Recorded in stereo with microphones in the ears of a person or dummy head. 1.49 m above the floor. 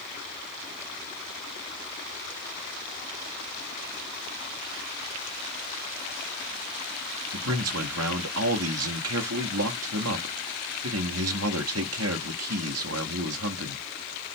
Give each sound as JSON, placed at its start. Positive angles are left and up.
{"t": 7.3, "sound": "a man speaking", "side_deg": -75, "distance_m": 0.9}